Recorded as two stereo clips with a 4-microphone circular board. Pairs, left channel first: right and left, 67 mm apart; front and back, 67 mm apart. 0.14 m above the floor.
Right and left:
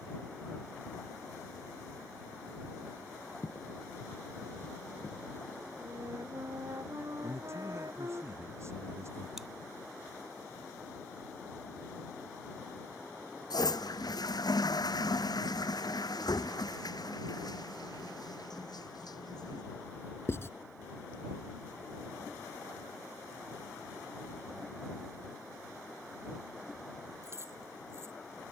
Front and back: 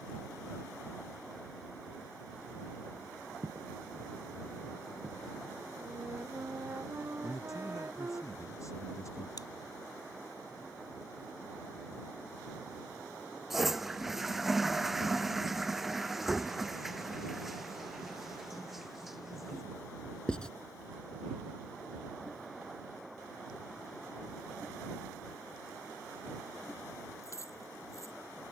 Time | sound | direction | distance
3.4 | footsteps | 130° right | ?
5.8 | a flute | 125° left | ?
7.2 | a man speaking | 40° left | ?
9.4 | chewing | 5° left | ?
13.5 | a toilet flushing | 90° right | ?
20.3 | writing | 70° right | ?
27.2 | keys jangling | 40° left | ?